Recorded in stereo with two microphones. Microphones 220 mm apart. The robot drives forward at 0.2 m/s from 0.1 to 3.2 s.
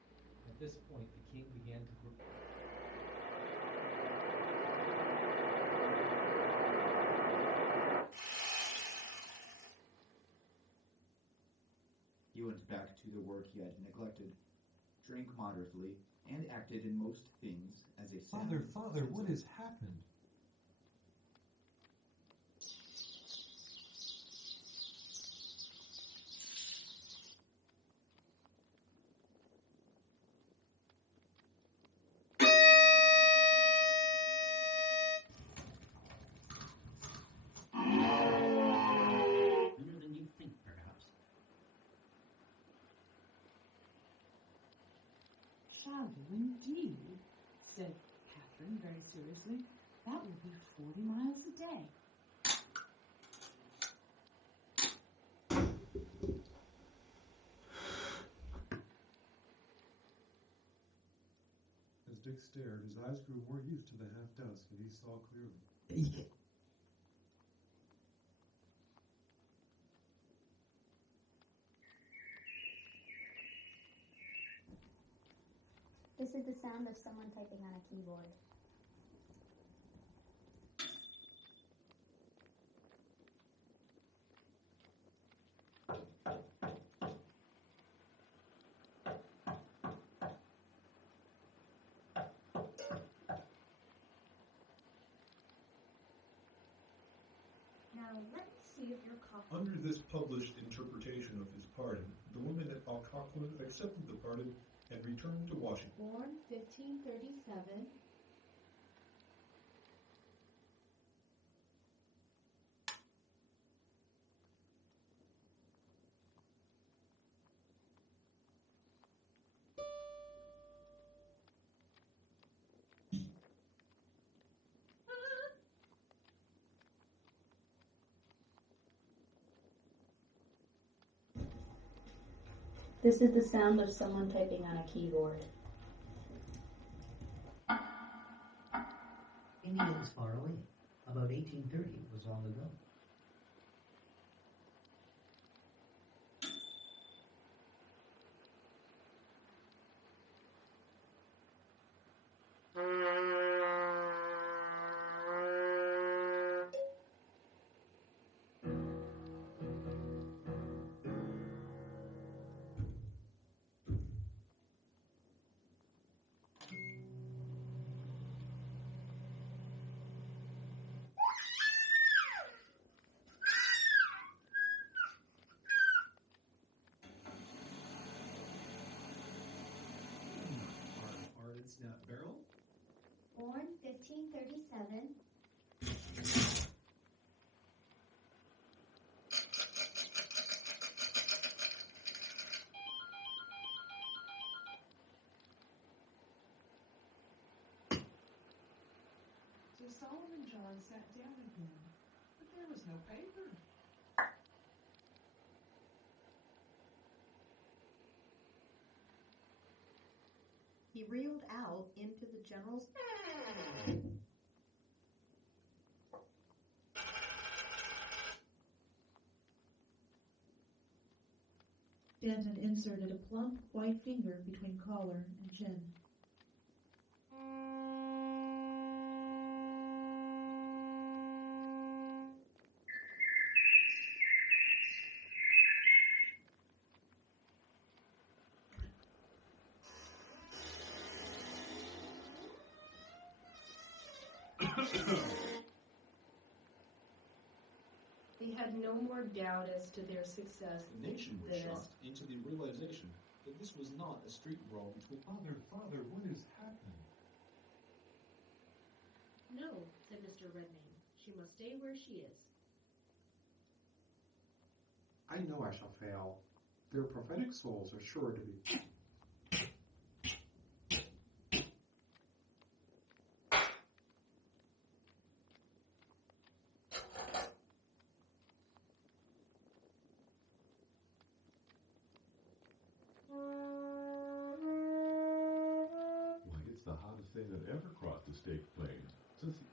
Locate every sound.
0.4 s a man speaking: 5° left (ahead or behind), 1.7 m
2.2 s a whoosh: 40° right (ahead or behind), 0.8 m; by 8.0 s 45° right (ahead or behind), 0.8 m
8.1 s sawing: 40° left (ahead or behind), 0.9 m
12.3 s a man speaking: 25° left (ahead or behind), 1.1 m
18.3 s a man speaking: 15° right (ahead or behind), 1.0 m
22.6 s a bird: 20° left (ahead or behind), 0.7 m
26.3 s a dropped coin: 25° left (ahead or behind), 1.4 m
32.4 s a violin: 50° left (ahead or behind), 0.7 m
35.3 s chewing: 55° left (ahead or behind), 1.3 m
37.7 s a scream: 20° left (ahead or behind), 1.2 m
39.8 s a man speaking: 35° left (ahead or behind), 1.9 m
45.7 s a woman speaking: 10° right (ahead or behind), 1.1 m
52.4 s a camera shutter: 30° right (ahead or behind), 1.3 m
55.5 s breathing: centre (ahead or behind), 0.6 m
58.7 s tapping: 85° left, 0.6 m
62.1 s a man speaking: 15° left (ahead or behind), 1.1 m
65.9 s breathing: 30° left (ahead or behind), 1.2 m
71.8 s a bird: 15° left (ahead or behind), 2 m
74.7 s typing on a keyboard: 15° left (ahead or behind), 0.6 m
80.8 s a microwave: 5° right (ahead or behind), 2 m
85.9 s knocking: 20° left (ahead or behind), 2 m
92.8 s a cowbell: 15° right (ahead or behind), 1.9 m
97.9 s a woman speaking: centre (ahead or behind), 2 m
99.5 s a man speaking: 15° right (ahead or behind), 2 m
106.0 s a woman speaking: 20° right (ahead or behind), 1.8 m
112.9 s a ringtone: centre (ahead or behind), 0.8 m
119.8 s a guitar: 25° right (ahead or behind), 2 m
123.1 s a snare drum: 35° right (ahead or behind), 0.6 m
125.1 s singing: 10° left (ahead or behind), 2.5 m
131.3 s typing on a keyboard: 30° right (ahead or behind), 0.9 m
137.7 s ticking: 20° right (ahead or behind), 0.7 m
139.6 s a man speaking: 5° left (ahead or behind), 1.9 m
146.4 s a microwave: 30° left (ahead or behind), 1.0 m
152.7 s a trumpet: 25° right (ahead or behind), 1.6 m
156.7 s a cowbell: 20° left (ahead or behind), 0.9 m
158.6 s a piano: 10° left (ahead or behind), 2.0 m
162.8 s a thud: 65° left (ahead or behind), 1.0 m
166.6 s a microwave: 15° right (ahead or behind), 1.2 m
171.2 s a baby crying: 25° right (ahead or behind), 2 m
177.0 s a hair dryer: 45° left (ahead or behind), 0.5 m
180.3 s a man speaking: 15° left (ahead or behind), 1.9 m
183.3 s a woman speaking: 30° left (ahead or behind), 1.7 m
185.8 s tearing paper: 65° left (ahead or behind), 0.8 m
189.3 s a rattle: 70° left (ahead or behind), 0.7 m
192.7 s a ringtone: 35° right (ahead or behind), 1.4 m
197.9 s breaking glass: 15° right (ahead or behind), 1.7 m
199.7 s a woman speaking: 5° left (ahead or behind), 1.5 m
204.2 s a clap: 10° left (ahead or behind), 0.9 m
210.9 s a woman speaking: centre (ahead or behind), 1.0 m
212.9 s a squeak: 10° right (ahead or behind), 1.8 m
216.9 s a dropped coin: 10° right (ahead or behind), 1.4 m
222.2 s a woman speaking: 20° right (ahead or behind), 1.6 m
227.3 s a violin: 35° right (ahead or behind), 0.9 m
232.9 s a bird: 15° right (ahead or behind), 1.6 m
238.7 s a squeak: 15° right (ahead or behind), 1.3 m
244.6 s a cough: 5° right (ahead or behind), 1.6 m
248.4 s a woman speaking: 15° left (ahead or behind), 1.9 m
250.9 s a man speaking: 20° left (ahead or behind), 1.6 m
255.3 s a man speaking: 5° left (ahead or behind), 1.6 m
259.5 s a woman speaking: 25° right (ahead or behind), 1.8 m
265.3 s a man speaking: 20° right (ahead or behind), 1.9 m
268.6 s tape being pulled: 35° left (ahead or behind), 0.8 m
273.5 s a clap: 10° left (ahead or behind), 1.8 m
276.9 s cutlery clinking: 25° right (ahead or behind), 2 m
283.3 s a flute: 25° left (ahead or behind), 1.3 m
286.4 s a man speaking: 20° left (ahead or behind), 1.2 m